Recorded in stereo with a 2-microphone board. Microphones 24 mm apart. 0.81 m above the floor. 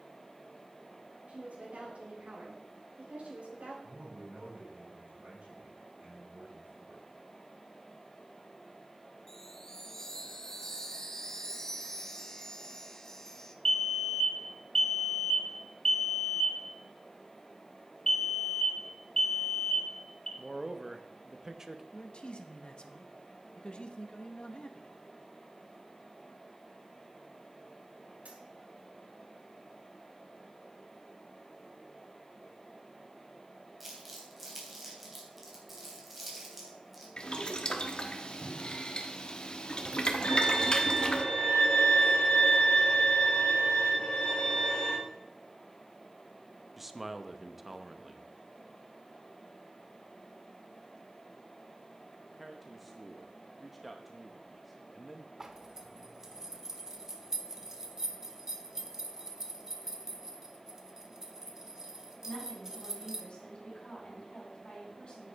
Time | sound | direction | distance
1.3 | a woman speaking | 75° right (ahead or behind) | 5 m
3.8 | a man speaking | 70° right (ahead or behind) | 5 m
9.3 | a chime | 20° left (ahead or behind) | 0.8 m
13.7 | a fire alarm | 25° left (ahead or behind) | 1.5 m
20.4 | a man speaking | 15° right (ahead or behind) | 0.8 m
21.9 | a man speaking | 45° left (ahead or behind) | 1.0 m
28.2 | a dropped coin | 85° right | 1.8 m
33.8 | crumpling | 5° right (ahead or behind) | 3 m
37.2 | boiling | 40° left (ahead or behind) | 1.1 m
40.2 | a violin | 55° left (ahead or behind) | 4 m
46.8 | a man speaking | 10° right (ahead or behind) | 0.8 m
52.4 | a man speaking | centre (ahead or behind) | 0.7 m
55.4 | a zipper | 20° right (ahead or behind) | 1.1 m
62.2 | a woman speaking | 55° left (ahead or behind) | 4 m